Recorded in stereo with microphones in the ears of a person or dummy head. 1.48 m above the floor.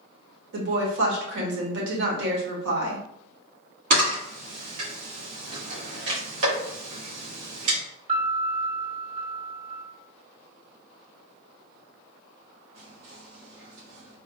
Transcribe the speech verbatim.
The boy flushed crimson, but did not dare to reply.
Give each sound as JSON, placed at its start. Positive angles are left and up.
{"t": 0.5, "sound": "a woman speaking", "side_deg": -70, "distance_m": 1.2}
{"t": 3.9, "sound": "a camera shutter", "side_deg": -70, "distance_m": 1.8}
{"t": 8.1, "sound": "a piano", "side_deg": -35, "distance_m": 1.2}
{"t": 12.7, "sound": "whispering", "side_deg": -60, "distance_m": 1.2}